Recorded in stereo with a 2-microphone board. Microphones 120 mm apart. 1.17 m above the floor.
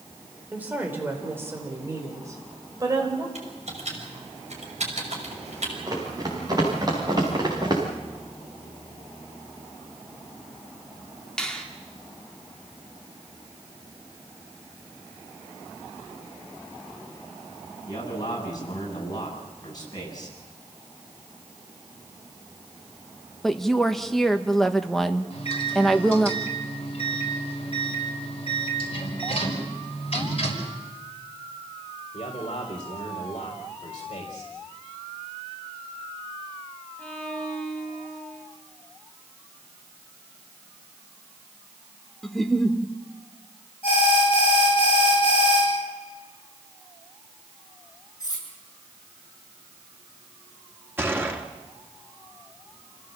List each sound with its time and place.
0.5 s a woman speaking: 10° right (ahead or behind), 4.5 m; by 3.2 s 30° right (ahead or behind), 5.5 m
3.4 s typing on a keyboard: 65° right (ahead or behind), 5.5 m
5.9 s running footsteps: 30° right (ahead or behind), 7.5 m; by 7.8 s 35° right (ahead or behind), 6.5 m
11.4 s a finger snap: 5° left (ahead or behind), 2.5 m
17.9 s a man speaking: 35° left (ahead or behind), 8 m
23.4 s a woman speaking: 5° left (ahead or behind), 1.3 m
25.3 s a microwave: 50° left (ahead or behind), 5 m
32.1 s a man speaking: 45° left (ahead or behind), 3.5 m
37.0 s a violin: 10° left (ahead or behind), 4.5 m
42.2 s a giggle: centre (ahead or behind), 1.3 m
43.8 s an alarm: 45° left (ahead or behind), 9 m
48.2 s cutlery clinking: 30° left (ahead or behind), 8 m
51.0 s a gunshot: 20° right (ahead or behind), 2 m